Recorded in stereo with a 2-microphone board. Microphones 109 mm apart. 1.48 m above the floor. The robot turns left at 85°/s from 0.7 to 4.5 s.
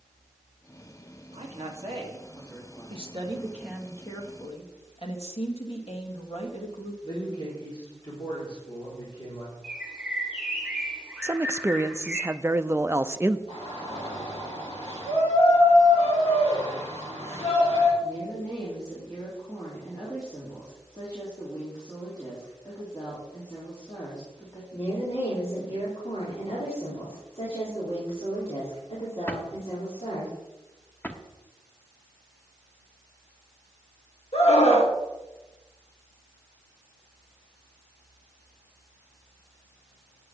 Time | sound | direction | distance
1.3 | a man speaking | 70° right | 2.5 m
2.9 | a woman speaking | 110° right | 2 m
7.0 | a man speaking | 55° left (ahead or behind) | 3.5 m
9.6 | a bird | 5° right (ahead or behind) | 3.5 m
11.2 | a man speaking | 25° right (ahead or behind) | 0.5 m
13.5 | a shout | 70° left (ahead or behind) | 5 m
18.0 | a woman speaking | 35° left (ahead or behind) | 3.5 m
24.7 | a woman speaking | 70° left (ahead or behind) | 4 m
29.3 | a drawer | 15° left (ahead or behind) | 1.0 m
34.3 | a scream | 80° left | 2 m